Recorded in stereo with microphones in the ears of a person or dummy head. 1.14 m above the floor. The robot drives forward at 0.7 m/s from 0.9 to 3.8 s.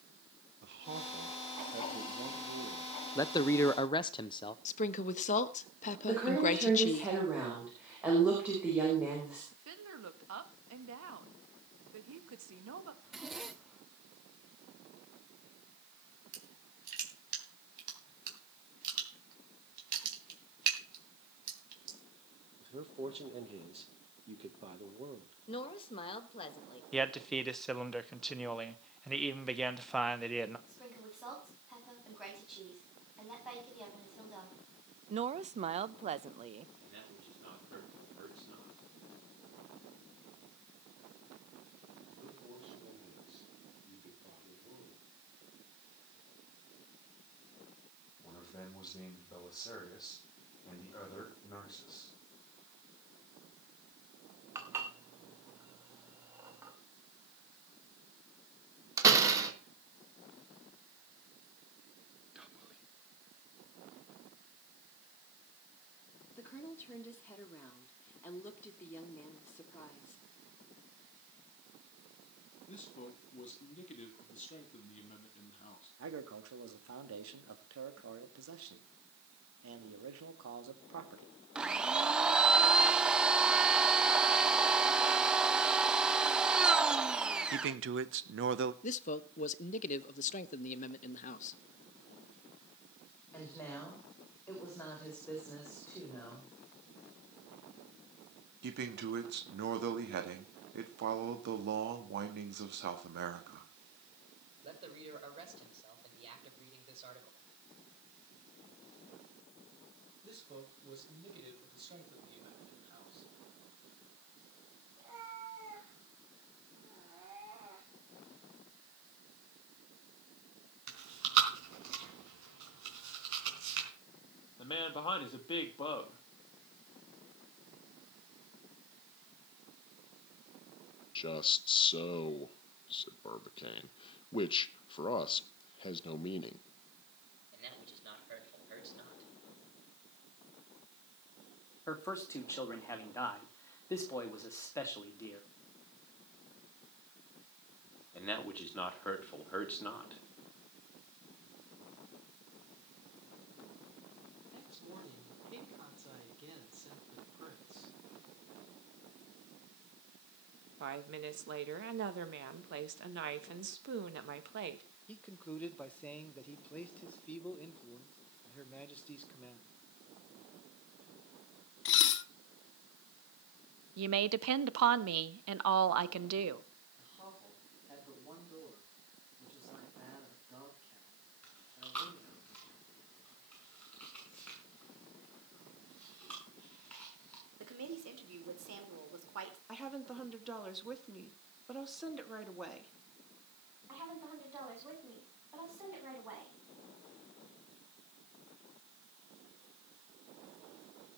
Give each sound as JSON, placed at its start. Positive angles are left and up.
{"t": 0.6, "sound": "a man speaking", "side_deg": -50, "distance_m": 1.2}
{"t": 3.1, "sound": "a man speaking", "side_deg": 15, "distance_m": 0.6}
{"t": 4.7, "sound": "a woman speaking", "side_deg": 40, "distance_m": 1.0}
{"t": 6.1, "sound": "a woman speaking", "side_deg": -5, "distance_m": 4.5}
{"t": 9.5, "sound": "a woman speaking", "side_deg": -70, "distance_m": 1.8}
{"t": 13.0, "sound": "a zipper", "side_deg": 0, "distance_m": 0.9}
{"t": 16.3, "sound": "crushing", "side_deg": -45, "distance_m": 4.0}
{"t": 22.6, "sound": "a man speaking", "side_deg": -25, "distance_m": 1.5}
{"t": 25.5, "sound": "a woman speaking", "side_deg": 30, "distance_m": 1.6}
{"t": 26.9, "sound": "a man speaking", "side_deg": 5, "distance_m": 1.0}
{"t": 30.7, "sound": "a woman speaking", "side_deg": 0, "distance_m": 9.0}
{"t": 35.1, "sound": "a woman speaking", "side_deg": -35, "distance_m": 0.6}
{"t": 36.8, "sound": "a man speaking", "side_deg": -50, "distance_m": 3.5}
{"t": 42.0, "sound": "a man speaking", "side_deg": -30, "distance_m": 7.5}
{"t": 48.2, "sound": "a man speaking", "side_deg": 20, "distance_m": 8.0}
{"t": 54.5, "sound": "dishes clattering", "side_deg": -15, "distance_m": 2.0}
{"t": 59.0, "sound": "a door slam", "side_deg": -15, "distance_m": 2.5}
{"t": 62.4, "sound": "whispering", "side_deg": 0, "distance_m": 1.4}
{"t": 66.3, "sound": "a woman speaking", "side_deg": 10, "distance_m": 1.8}
{"t": 72.7, "sound": "a man speaking", "side_deg": 40, "distance_m": 2.5}
{"t": 76.0, "sound": "a man speaking", "side_deg": -75, "distance_m": 2.0}
{"t": 81.5, "sound": "a blender", "side_deg": -5, "distance_m": 0.6}
{"t": 87.5, "sound": "a man speaking", "side_deg": -55, "distance_m": 0.8}
{"t": 88.8, "sound": "a man speaking", "side_deg": 40, "distance_m": 0.9}
{"t": 93.3, "sound": "a woman speaking", "side_deg": 15, "distance_m": 4.0}
{"t": 98.6, "sound": "a man speaking", "side_deg": -55, "distance_m": 1.5}
{"t": 104.6, "sound": "a man speaking", "side_deg": -30, "distance_m": 5.5}
{"t": 110.2, "sound": "a man speaking", "side_deg": -25, "distance_m": 6.5}
{"t": 115.0, "sound": "a cat meowing", "side_deg": -15, "distance_m": 7.0}
{"t": 120.9, "sound": "chewing", "side_deg": -70, "distance_m": 4.0}
{"t": 124.6, "sound": "a woman speaking", "side_deg": 25, "distance_m": 1.7}
{"t": 131.2, "sound": "a man speaking", "side_deg": 30, "distance_m": 0.8}
{"t": 137.5, "sound": "a man speaking", "side_deg": -55, "distance_m": 6.5}
{"t": 141.9, "sound": "a man speaking", "side_deg": 15, "distance_m": 2.5}
{"t": 148.2, "sound": "a man speaking", "side_deg": 10, "distance_m": 3.0}
{"t": 154.5, "sound": "a woman speaking", "side_deg": -30, "distance_m": 4.0}
{"t": 160.8, "sound": "a woman speaking", "side_deg": -55, "distance_m": 1.5}
{"t": 165.1, "sound": "a man speaking", "side_deg": 10, "distance_m": 1.2}
{"t": 171.8, "sound": "dishes clattering", "side_deg": 65, "distance_m": 0.7}
{"t": 174.0, "sound": "a woman speaking", "side_deg": -85, "distance_m": 0.9}
{"t": 177.0, "sound": "a man speaking", "side_deg": -5, "distance_m": 9.0}
{"t": 181.4, "sound": "chewing", "side_deg": 10, "distance_m": 7.5}
{"t": 187.6, "sound": "a woman speaking", "side_deg": -85, "distance_m": 3.0}
{"t": 189.7, "sound": "a woman speaking", "side_deg": 0, "distance_m": 2.0}
{"t": 193.9, "sound": "a woman speaking", "side_deg": -10, "distance_m": 9.0}